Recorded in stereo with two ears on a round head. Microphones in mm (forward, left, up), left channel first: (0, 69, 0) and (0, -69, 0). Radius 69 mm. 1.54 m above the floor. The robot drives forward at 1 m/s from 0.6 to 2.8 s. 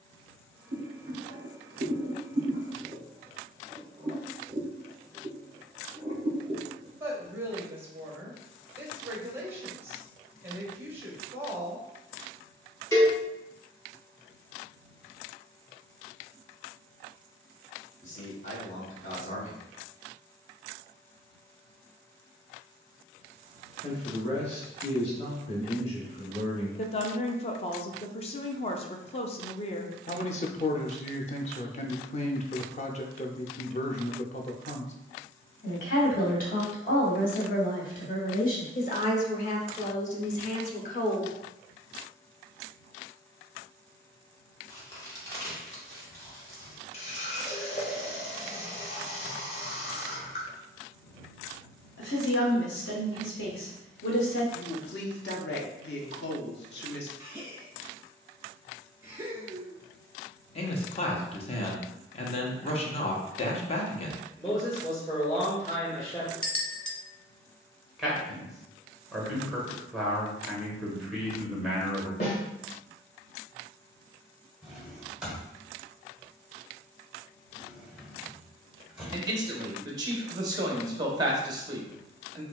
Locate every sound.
0.7 s boiling: 50° right (ahead or behind), 1.2 m; by 6.9 s 35° right (ahead or behind), 1.6 m
7.0 s a woman speaking: 15° right (ahead or behind), 1.1 m
12.9 s a cowbell: 20° left (ahead or behind), 1.6 m
18.0 s a man speaking: 50° left (ahead or behind), 1.1 m
23.8 s a man speaking: 40° left (ahead or behind), 0.9 m
26.8 s a woman speaking: 40° left (ahead or behind), 0.5 m
30.1 s a man speaking: 45° left (ahead or behind), 0.6 m
35.6 s a woman speaking: 55° left (ahead or behind), 1.6 m
38.8 s a woman speaking: 50° left (ahead or behind), 0.9 m
44.7 s a crack: 20° left (ahead or behind), 1.2 m
46.9 s a running tap: 45° left (ahead or behind), 1.1 m
52.0 s a woman speaking: 80° left, 1.2 m
54.5 s a woman speaking: 80° left, 0.9 m
57.2 s a gasp: 20° right (ahead or behind), 1.0 m
60.5 s a man speaking: 40° left (ahead or behind), 0.9 m
64.4 s a man speaking: 25° left (ahead or behind), 1.9 m
66.4 s a bell: 5° left (ahead or behind), 0.6 m
68.0 s a man speaking: centre (ahead or behind), 1.5 m
72.2 s a snare drum: 45° left (ahead or behind), 1.8 m
74.6 s a drawer: 5° right (ahead or behind), 1.3 m
79.1 s a man speaking: 25° right (ahead or behind), 1.0 m